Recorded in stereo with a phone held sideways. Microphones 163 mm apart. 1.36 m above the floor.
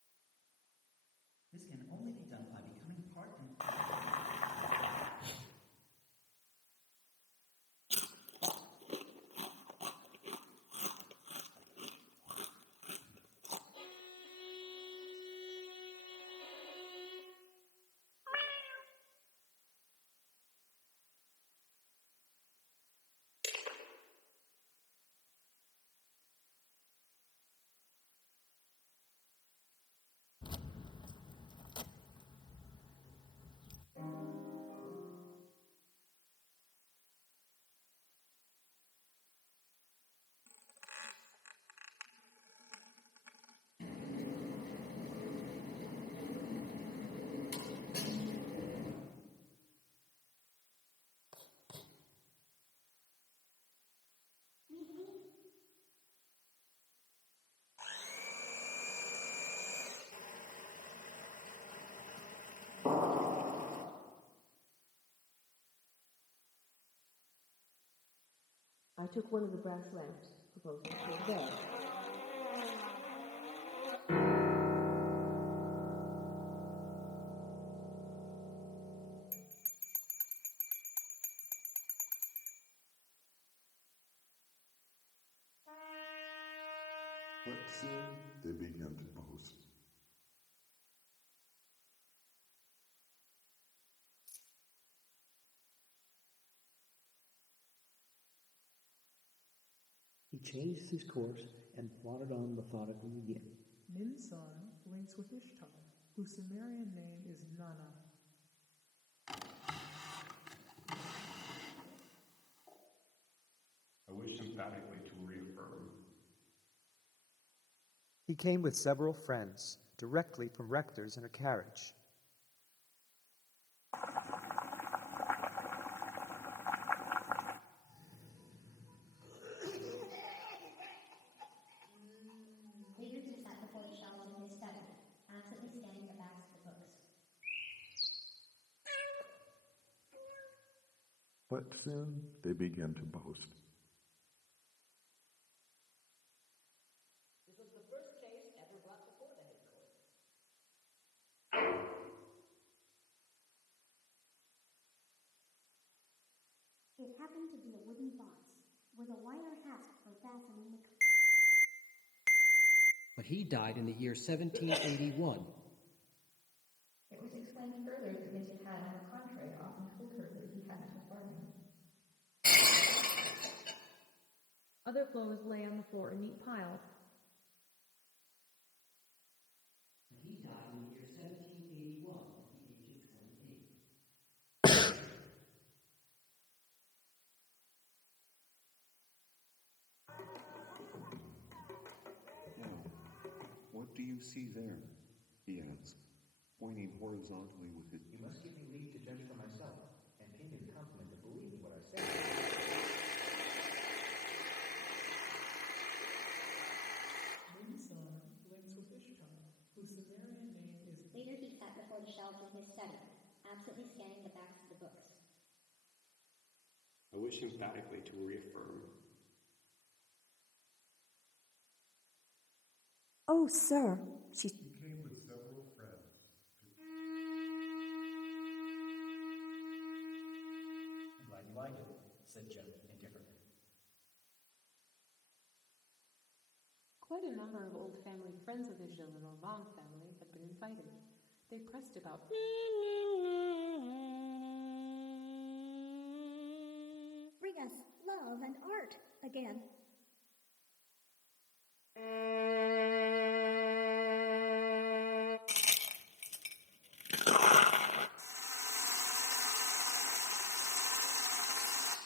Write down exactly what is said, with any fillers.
This can only be done by becoming part and I took one of the brass lamps, proposing to the bed. But soon they began to pose. He changed his course and plodded on methodically again. Min-Sun links with Ishtar, whose Sumerian name is Nana. I wish emphatically to reaffirm. He came with several friends, directly from Rector's in a carriage. But soon they began to boast. This was the first case ever brought before the head court. It happened to be a wooden box with a wire hasp for fastening the car. But he died in the year seventeen eighty-one. It was explained further that Mister Hannah Contrary often told her that he hadn't a farthing. Other clothes lay on the floor in neat piles. He died in the year seventeen eighty-one at the age of twenty-eight. Now, what do you see there? He asked, pointing horizontally with his... You must give me leave to judge for myself, and pay me the compliment of believing what I say. Min-Sun links with Ishtar, whose Sumerian name is... Later he sat before the shelves in his study, absently scanning the backs of the books. I wish emphatically to reaffirm. Oh, sir, she... He came with several friends. I'm glad you like it, said Joe indifferently. Quite a number of old family friends of the Gillenormand family had been invited. They pressed about... Bring us love and art again.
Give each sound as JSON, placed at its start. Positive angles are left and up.
{"t": 1.5, "sound": "a man speaking", "side_deg": 90, "distance_m": 7.0}
{"t": 3.6, "sound": "boiling", "side_deg": 50, "distance_m": 3.0}
{"t": 5.2, "sound": "a whoosh", "side_deg": -35, "distance_m": 1.5}
{"t": 7.9, "sound": "chewing", "side_deg": -40, "distance_m": 1.0}
{"t": 13.7, "sound": "a violin", "side_deg": 35, "distance_m": 3.5}
{"t": 18.3, "sound": "a cat meowing", "side_deg": -15, "distance_m": 1.5}
{"t": 23.4, "sound": "crushing", "side_deg": -35, "distance_m": 4.5}
{"t": 30.4, "sound": "keys jangling", "side_deg": 30, "distance_m": 0.7}
{"t": 34.0, "sound": "a piano", "side_deg": 50, "distance_m": 6.5}
{"t": 40.5, "sound": "a squeak", "side_deg": -15, "distance_m": 1.9}
{"t": 43.8, "sound": "dishes clattering", "side_deg": 80, "distance_m": 7.5}
{"t": 47.9, "sound": "a snare drum", "side_deg": 80, "distance_m": 6.0}
{"t": 51.3, "sound": "writing", "side_deg": -30, "distance_m": 3.0}
{"t": 54.7, "sound": "a child speaking", "side_deg": -35, "distance_m": 6.0}
{"t": 57.8, "sound": "a blender", "side_deg": 15, "distance_m": 5.5}
{"t": 60.1, "sound": "crushing", "side_deg": 50, "distance_m": 2.0}
{"t": 62.9, "sound": "an explosion", "side_deg": -15, "distance_m": 6.0}
{"t": 69.0, "sound": "a woman speaking", "side_deg": 30, "distance_m": 2.0}
{"t": 70.8, "sound": "a zipper", "side_deg": 45, "distance_m": 1.9}
{"t": 74.1, "sound": "a piano", "side_deg": 35, "distance_m": 10.0}
{"t": 79.3, "sound": "a bell", "side_deg": 15, "distance_m": 1.3}
{"t": 85.7, "sound": "a trumpet", "side_deg": 45, "distance_m": 8.5}
{"t": 87.5, "sound": "a man speaking", "side_deg": 20, "distance_m": 3.5}
{"t": 94.3, "sound": "a dropped coin", "side_deg": 25, "distance_m": 3.0}
{"t": 100.3, "sound": "a man speaking", "side_deg": -45, "distance_m": 1.4}
{"t": 103.9, "sound": "a woman speaking", "side_deg": -20, "distance_m": 2.5}
{"t": 109.3, "sound": "a drawer", "side_deg": -5, "distance_m": 3.0}
{"t": 114.1, "sound": "a man speaking", "side_deg": 10, "distance_m": 8.0}
{"t": 118.3, "sound": "a man speaking", "side_deg": 25, "distance_m": 0.6}
{"t": 123.9, "sound": "boiling", "side_deg": 15, "distance_m": 0.9}
{"t": 127.8, "sound": "a cough", "side_deg": -20, "distance_m": 5.0}
{"t": 133.0, "sound": "a woman speaking", "side_deg": 35, "distance_m": 8.5}
{"t": 137.4, "sound": "a bird", "side_deg": 55, "distance_m": 5.0}
{"t": 138.8, "sound": "a cat meowing", "side_deg": -65, "distance_m": 2.5}
{"t": 141.5, "sound": "a man speaking", "side_deg": -10, "distance_m": 1.1}
{"t": 147.5, "sound": "a man speaking", "side_deg": 35, "distance_m": 5.5}
{"t": 151.5, "sound": "a clunk", "side_deg": 60, "distance_m": 2.0}
{"t": 157.0, "sound": "a woman speaking", "side_deg": -15, "distance_m": 3.0}
{"t": 161.0, "sound": "a ringtone", "side_deg": 5, "distance_m": 0.9}
{"t": 163.2, "sound": "a man speaking", "side_deg": 65, "distance_m": 1.0}
{"t": 164.5, "sound": "a sneeze", "side_deg": 45, "distance_m": 4.5}
{"t": 167.1, "sound": "a woman speaking", "side_deg": -20, "distance_m": 6.5}
{"t": 172.4, "sound": "breaking glass", "side_deg": 65, "distance_m": 3.0}
{"t": 174.9, "sound": "a woman speaking", "side_deg": 85, "distance_m": 1.2}
{"t": 180.1, "sound": "a man speaking", "side_deg": 60, "distance_m": 9.5}
{"t": 184.6, "sound": "breathing", "side_deg": 30, "distance_m": 0.9}
{"t": 190.1, "sound": "singing", "side_deg": 20, "distance_m": 2.5}
{"t": 192.6, "sound": "a man speaking", "side_deg": -60, "distance_m": 2.5}
{"t": 198.1, "sound": "a man speaking", "side_deg": -40, "distance_m": 4.5}
{"t": 202.0, "sound": "sawing", "side_deg": 80, "distance_m": 3.0}
{"t": 207.5, "sound": "a woman speaking", "side_deg": 40, "distance_m": 5.5}
{"t": 211.1, "sound": "a woman speaking", "side_deg": -35, "distance_m": 3.5}
{"t": 217.1, "sound": "a man speaking", "side_deg": 55, "distance_m": 3.0}
{"t": 223.3, "sound": "a woman speaking", "side_deg": 20, "distance_m": 1.0}
{"t": 224.6, "sound": "a man speaking", "side_deg": 15, "distance_m": 7.5}
{"t": 226.8, "sound": "a violin", "side_deg": -10, "distance_m": 8.5}
{"t": 231.2, "sound": "a man speaking", "side_deg": 25, "distance_m": 7.0}
{"t": 237.0, "sound": "a woman speaking", "side_deg": -20, "distance_m": 2.5}
{"t": 242.3, "sound": "singing", "side_deg": 40, "distance_m": 0.7}
{"t": 247.4, "sound": "a woman speaking", "side_deg": -55, "distance_m": 1.5}
{"t": 252.0, "sound": "a violin", "side_deg": 55, "distance_m": 0.7}
{"t": 255.5, "sound": "a crack", "side_deg": 45, "distance_m": 0.7}
{"t": 258.2, "sound": "a drill", "side_deg": -15, "distance_m": 3.0}